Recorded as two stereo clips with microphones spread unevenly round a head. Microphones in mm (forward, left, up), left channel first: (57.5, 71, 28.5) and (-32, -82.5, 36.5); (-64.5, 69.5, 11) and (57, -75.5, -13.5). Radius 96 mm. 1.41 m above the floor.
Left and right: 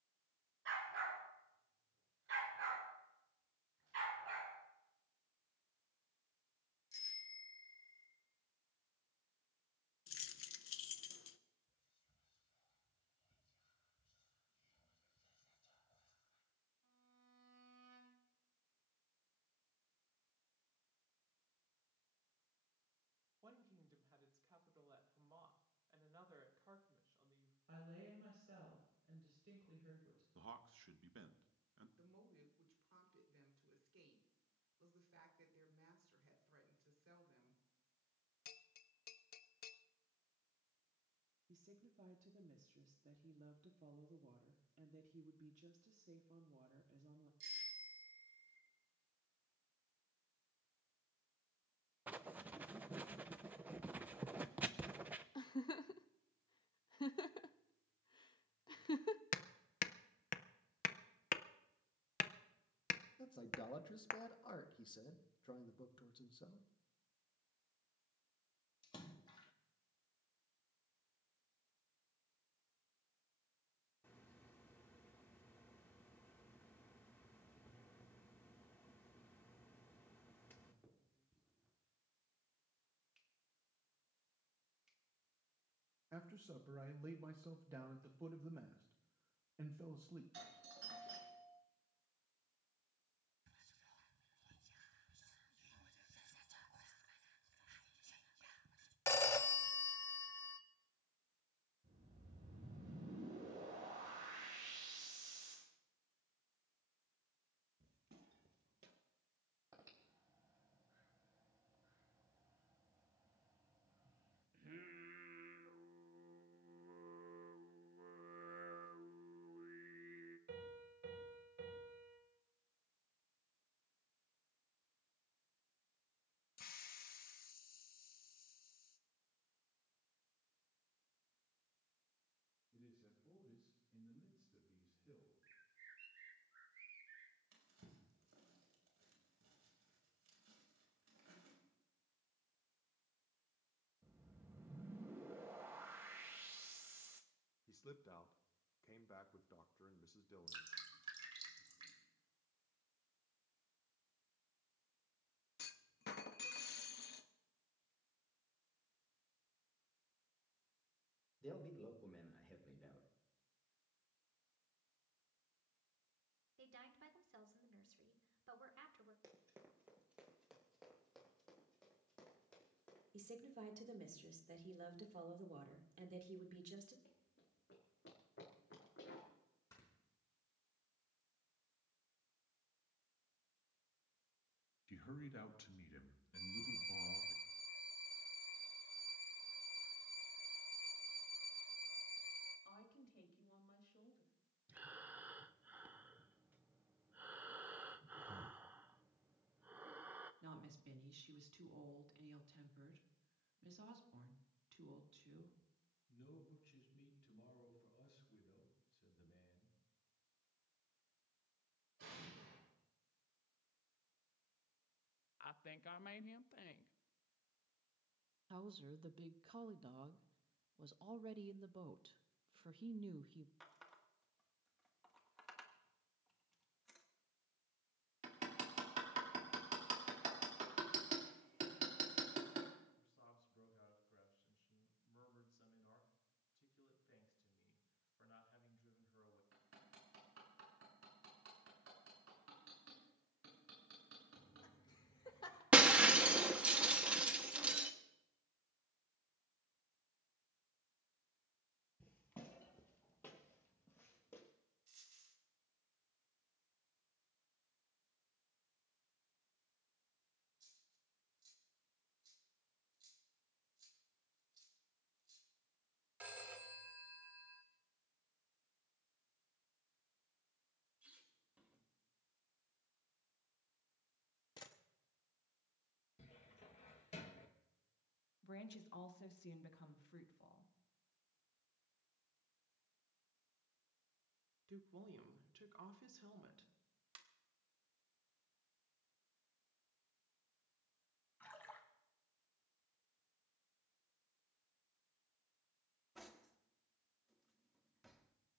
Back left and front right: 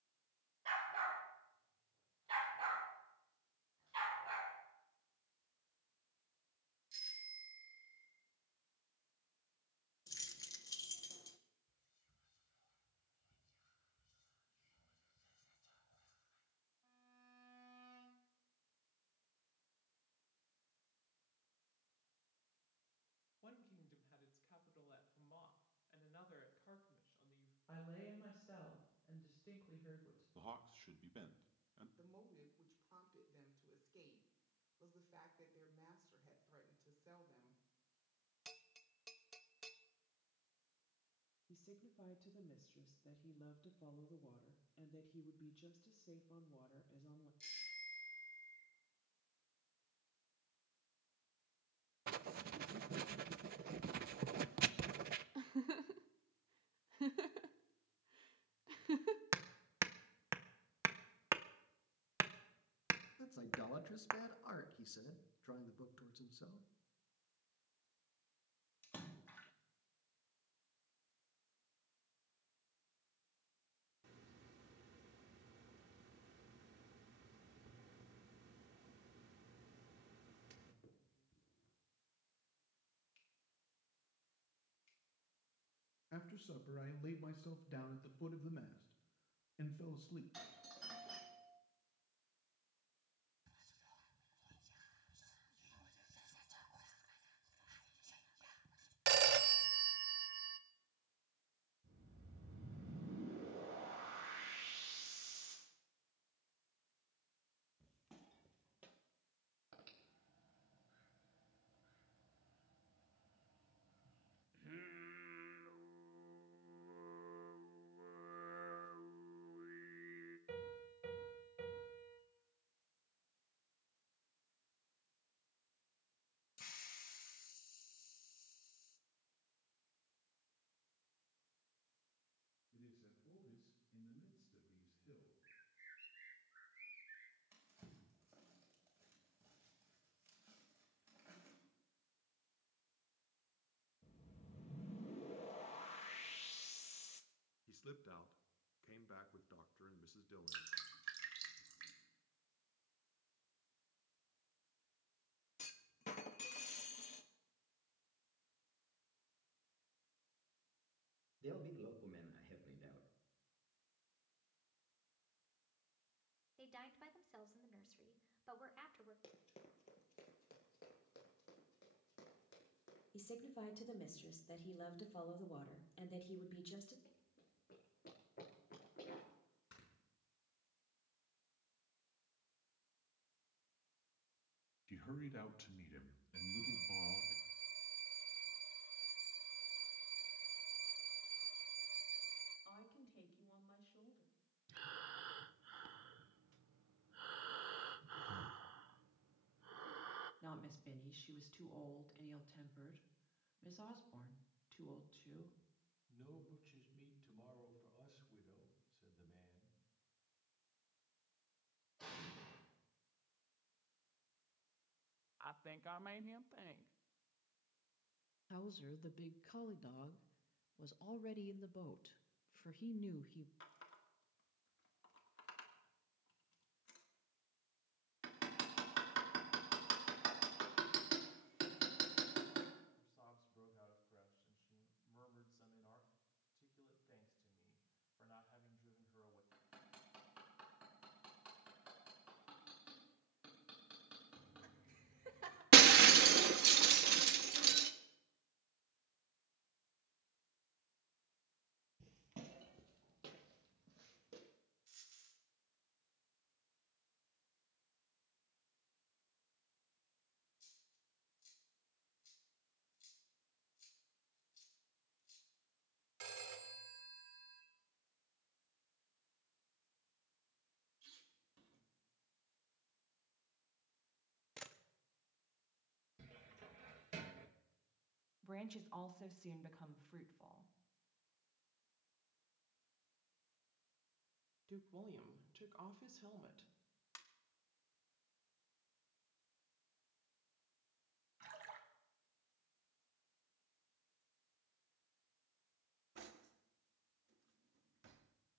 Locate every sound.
0.7 s a dog barking: 105° right, 7.5 m; by 4.5 s 120° right, 12.5 m
6.9 s a bicycle bell: 10° right, 5 m
10.1 s keys jangling: 60° left, 0.7 m
11.7 s whispering: 120° left, 3.5 m
16.8 s a violin: 120° right, 9 m
23.4 s a woman speaking: 170° left, 2.0 m
27.7 s a woman speaking: 155° right, 4.5 m
30.4 s a man speaking: 115° right, 1.2 m
32.0 s a woman speaking: 120° right, 4 m
38.5 s a bell: 35° left, 0.5 m
41.5 s a woman speaking: 170° right, 1.3 m
47.4 s a bicycle bell: 145° right, 9 m
52.1 s writing: 50° right, 0.5 m
55.4 s a giggle: 5° left, 0.5 m
59.3 s hammering: 30° left, 0.5 m
63.2 s a man speaking: 125° left, 1.2 m
68.8 s a splash: 90° left, 0.9 m
74.0 s a hiss: 20° right, 1.8 m
80.8 s a finger snap: 155° left, 2.5 m
86.1 s a man speaking: 165° left, 1.0 m
90.3 s a doorbell: 135° right, 3 m
93.5 s whispering: 115° right, 1.0 m
99.1 s a phone ringing: 15° right, 0.8 m
101.8 s a whoosh: 80° right, 8.5 m
107.8 s footsteps: 145° right, 2.5 m; by 109.0 s 135° right, 2 m
109.7 s breathing: 50° right, 4 m
114.5 s singing: 80° right, 1.1 m
120.5 s a piano: 100° right, 5 m
126.6 s a hiss: 85° left, 0.7 m
132.7 s a man speaking: 145° left, 8.5 m
135.4 s a bird: 125° right, 1.7 m
137.5 s a drawer: 130° right, 6 m
144.0 s a whoosh: 165° left, 0.9 m
147.7 s a man speaking: 130° left, 0.9 m
150.5 s dripping: 65° right, 2.5 m
155.6 s a clunk: 75° left, 0.8 m
161.4 s a man speaking: 25° right, 4 m
166.6 s a woman speaking: 135° right, 1.9 m
169.2 s running footsteps: 175° left, 2 m; by 173.0 s 140° left, 5.5 m
173.1 s a woman speaking: 170° right, 2.5 m
177.1 s running footsteps: 100° left, 4.5 m; by 179.3 s 85° left, 5.5 m
179.7 s snoring: 135° left, 4.5 m
184.9 s a man speaking: 95° left, 1.5 m
186.3 s a violin: 5° left, 3 m
192.7 s a woman speaking: 95° left, 3.5 m
194.7 s breathing: 40° right, 0.6 m
200.4 s a woman speaking: 150° right, 2 m
206.1 s a man speaking: 40° left, 4.5 m
212.0 s an explosion: 145° right, 7.5 m
215.4 s a woman speaking: 25° left, 0.5 m
218.5 s a woman speaking: 175° left, 0.7 m
223.6 s a running tap: 150° left, 1.7 m
228.2 s hammering: 75° right, 2.5 m
233.0 s a man speaking: 60° left, 4.5 m
239.5 s hammering: 135° right, 7 m
244.4 s laughter: 5° right, 2.5 m
245.7 s breaking glass: 45° right, 1.0 m
252.0 s footsteps: 20° right, 1.6 m; by 254.4 s 15° right, 3.5 m
254.9 s a dropped coin: 75° right, 4 m
260.6 s a dropped coin: 175° left, 4 m
266.2 s a phone ringing: 40° right, 3 m
271.0 s a squeak: 40° right, 2.5 m
274.6 s a camera shutter: 75° left, 0.8 m
276.2 s a cupboard door: 5° left, 1.3 m
278.4 s a woman speaking: 35° left, 1.5 m
284.7 s a woman speaking: 110° right, 1.7 m
287.1 s a ringtone: 170° right, 1.1 m
291.4 s a splash: 20° right, 1.7 m
296.1 s cutlery clinking: 30° right, 1.4 m